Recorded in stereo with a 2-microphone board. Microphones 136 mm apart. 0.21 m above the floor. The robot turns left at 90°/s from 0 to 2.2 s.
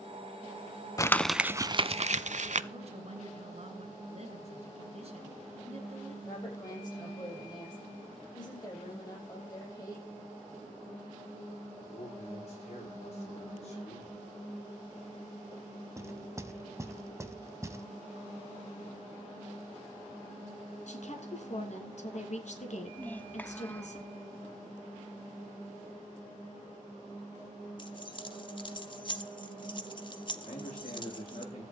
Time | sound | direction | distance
1.0 | crumpling | 25° left (ahead or behind) | 0.5 m
2.7 | a woman speaking | 50° right (ahead or behind) | 3 m
6.2 | a woman speaking | 25° left (ahead or behind) | 7.5 m
11.8 | a man speaking | 50° left (ahead or behind) | 9 m
16.0 | knocking | 20° right (ahead or behind) | 1.0 m
20.9 | a woman speaking | 55° left (ahead or behind) | 2.5 m
23.0 | a child speaking | 10° left (ahead or behind) | 0.6 m
27.8 | keys jangling | 35° left (ahead or behind) | 0.8 m
30.4 | a man speaking | 45° left (ahead or behind) | 8.5 m